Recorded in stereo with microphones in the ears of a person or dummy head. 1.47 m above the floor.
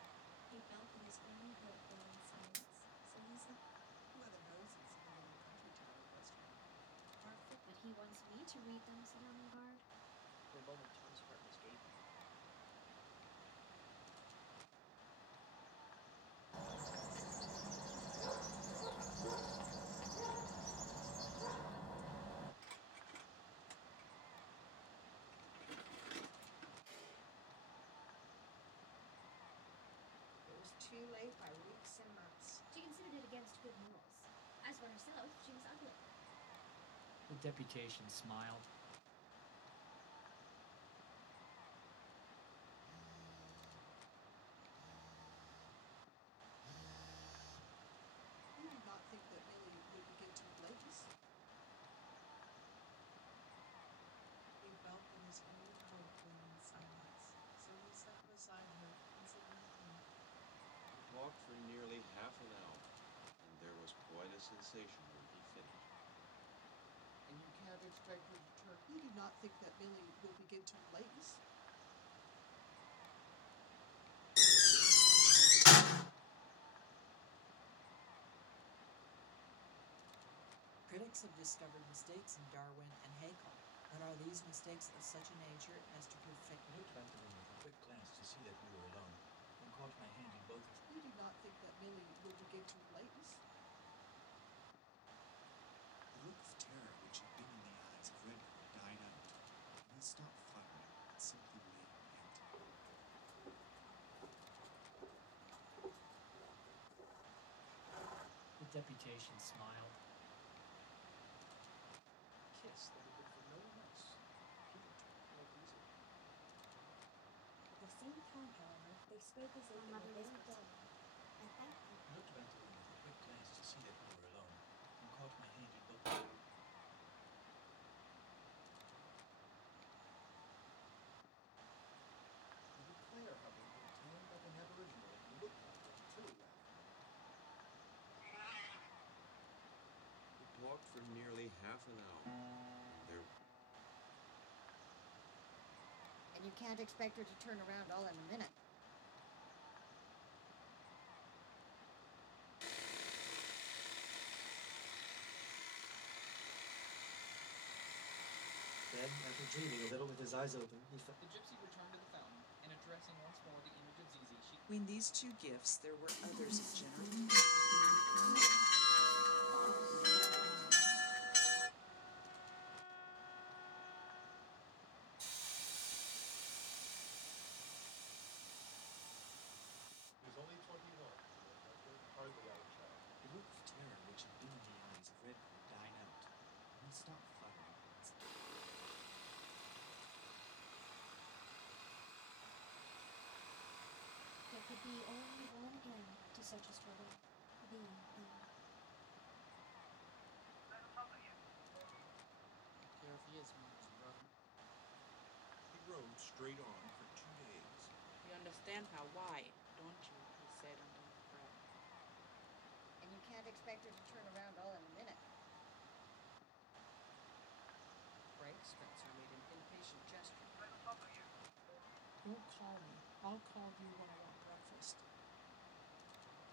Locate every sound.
0.5 s a woman speaking: 55° right (ahead or behind), 2 m
2.5 s a pop: 50° right (ahead or behind), 1.0 m
4.1 s a woman speaking: 80° right, 0.9 m
7.7 s a woman speaking: 45° right (ahead or behind), 1.1 m
10.5 s a man speaking: centre (ahead or behind), 0.8 m
16.5 s a bird: 5° left (ahead or behind), 1.0 m
22.6 s crumpling: 40° right (ahead or behind), 1.5 m
26.9 s a gunshot: 20° right (ahead or behind), 1.3 m
30.5 s a woman speaking: 55° right (ahead or behind), 2.5 m
32.7 s a woman speaking: 70° right (ahead or behind), 1.7 m
37.3 s a man speaking: 60° right (ahead or behind), 0.7 m
42.8 s a phone buzzing: 25° right (ahead or behind), 2 m
48.6 s a woman speaking: 70° right (ahead or behind), 1.0 m
54.6 s a woman speaking: 45° right (ahead or behind), 2.5 m
60.9 s a man speaking: 50° right (ahead or behind), 1.1 m
67.3 s a woman speaking: 30° right (ahead or behind), 2 m
68.9 s a woman speaking: 65° right (ahead or behind), 0.7 m
74.4 s a door slam: 55° left (ahead or behind), 0.5 m
80.9 s a woman speaking: 50° right (ahead or behind), 0.7 m
86.7 s a man speaking: 50° right (ahead or behind), 2.5 m
90.9 s a woman speaking: 35° right (ahead or behind), 1.3 m
96.1 s a man speaking: 75° right (ahead or behind), 1.0 m
102.5 s breathing: 15° right (ahead or behind), 2.0 m
108.6 s a man speaking: 80° right, 1.3 m
112.5 s a man speaking: 45° right (ahead or behind), 1.1 m
117.7 s a woman speaking: 25° right (ahead or behind), 1.9 m
119.7 s a woman speaking: 75° right (ahead or behind), 1.1 m
122.1 s a man speaking: 55° right (ahead or behind), 2.0 m
126.0 s knocking: 40° right (ahead or behind), 0.6 m
132.8 s a man speaking: 25° left (ahead or behind), 0.5 m
138.1 s a cat meowing: 5° left (ahead or behind), 0.6 m
140.4 s a man speaking: 55° left (ahead or behind), 0.5 m
142.2 s a piano: 35° right (ahead or behind), 0.9 m
146.3 s a woman speaking: 60° right (ahead or behind), 0.7 m
152.6 s sawing: 50° left (ahead or behind), 0.5 m
158.9 s a man speaking: 30° right (ahead or behind), 1.8 m
161.2 s a man speaking: 35° right (ahead or behind), 1.1 m
164.7 s a woman speaking: 50° left (ahead or behind), 0.5 m
166.1 s a chime: 40° left (ahead or behind), 0.8 m
171.8 s a trumpet: 45° left (ahead or behind), 0.6 m
175.2 s a hiss: 45° right (ahead or behind), 1.8 m
180.2 s a man speaking: 30° right (ahead or behind), 2.5 m
183.2 s a man speaking: 30° right (ahead or behind), 1.2 m
188.2 s sawing: 5° left (ahead or behind), 1.3 m
194.5 s a woman speaking: 20° right (ahead or behind), 2 m
200.7 s a man speaking: 35° right (ahead or behind), 1.0 m
202.8 s a man speaking: 70° right (ahead or behind), 0.8 m
205.7 s a man speaking: 40° right (ahead or behind), 0.8 m
208.2 s a woman speaking: 5° right (ahead or behind), 0.7 m
213.0 s a woman speaking: centre (ahead or behind), 1.1 m
218.4 s a man speaking: 50° right (ahead or behind), 0.5 m
220.6 s a man speaking: 65° right (ahead or behind), 1.4 m
222.2 s a woman speaking: 80° right, 0.6 m